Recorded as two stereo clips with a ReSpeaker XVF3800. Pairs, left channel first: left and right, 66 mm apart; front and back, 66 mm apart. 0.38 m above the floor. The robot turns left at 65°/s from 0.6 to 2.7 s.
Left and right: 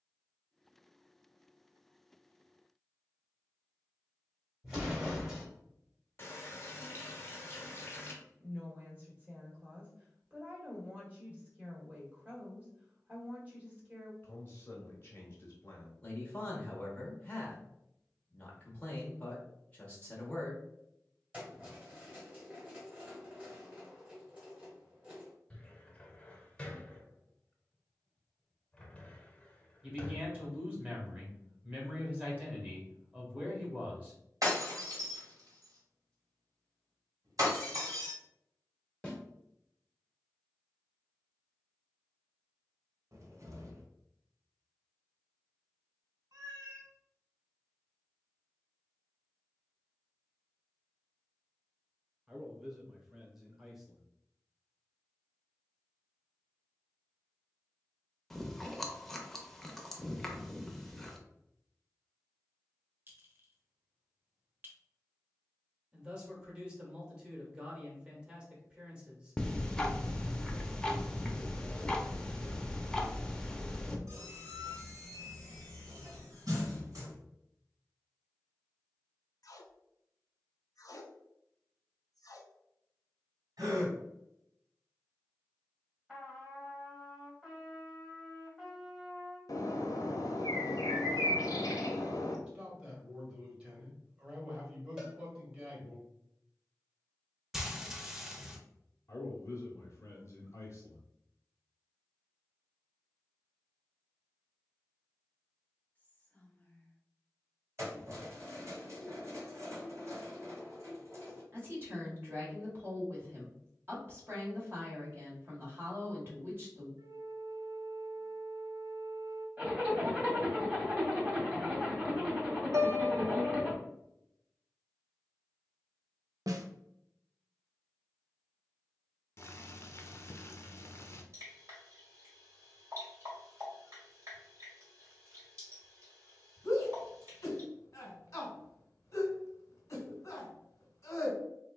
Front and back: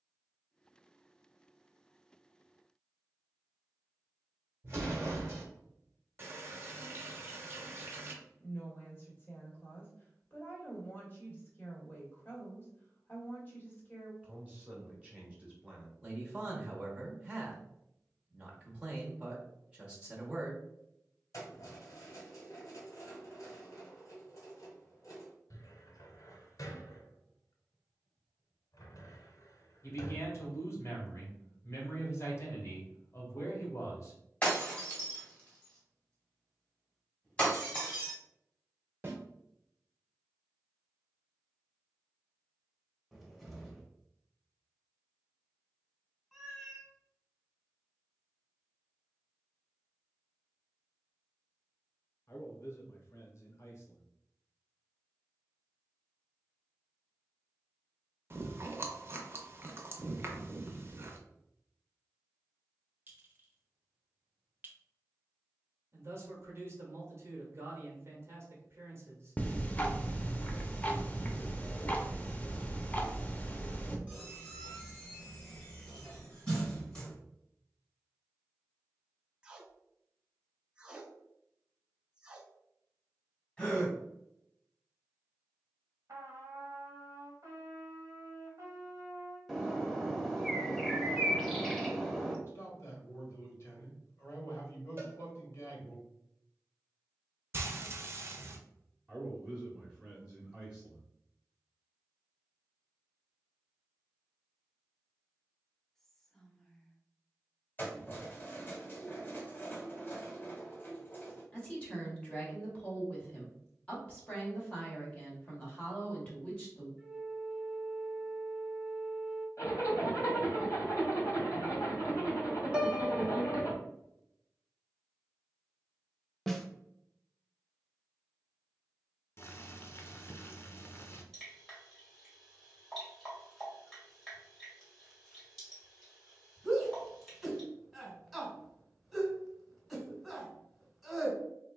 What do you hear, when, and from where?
4.6 s an explosion: 165° right, 1.6 m
6.2 s a running tap: 135° left, 0.9 m
8.4 s a woman speaking: 40° right, 1.7 m
14.2 s a man speaking: 130° left, 1.2 m
16.0 s a man speaking: 130° left, 0.8 m
21.3 s keys jangling: 25° right, 1.7 m
25.5 s a cupboard door: 20° left, 0.7 m
29.8 s a man speaking: 30° right, 1.6 m
34.4 s breaking glass: 70° right, 1.9 m
39.0 s a snare drum: 160° left, 1.1 m
43.1 s a cupboard door: 90° right, 1.0 m
46.3 s a cat meowing: 85° right, 1.5 m
52.3 s a man speaking: 5° right, 1.1 m
58.3 s chewing: 175° left, 0.6 m
63.1 s a clink: 130° right, 0.8 m
65.9 s a man speaking: 160° right, 1.4 m
69.4 s ticking: 30° left, 0.5 m
74.1 s a squeak: 75° right, 2 m
79.4 s tape being pulled: 105° left, 0.5 m
83.6 s a gasp: 70° right, 1.9 m
86.1 s a trumpet: 170° right, 1.5 m
89.5 s a bird: 90° left, 0.8 m
92.5 s a man speaking: 20° right, 1.7 m
95.0 s a cowbell: 160° right, 1.5 m
97.5 s frying: 165° right, 0.6 m
99.1 s a man speaking: 110° left, 1.0 m
106.0 s whispering: 75° left, 0.8 m
107.8 s keys jangling: 55° right, 1.8 m
111.5 s a woman speaking: 60° right, 1.8 m
117.0 s a flute: 95° right, 0.6 m
119.6 s a zipper: 25° right, 1.9 m
122.7 s a piano: 105° right, 0.6 m
126.5 s a snare drum: 85° right, 0.5 m
129.4 s boiling: 45° left, 0.6 m
131.3 s dripping: 80° right, 1.8 m
136.6 s a shout: 105° left, 1.5 m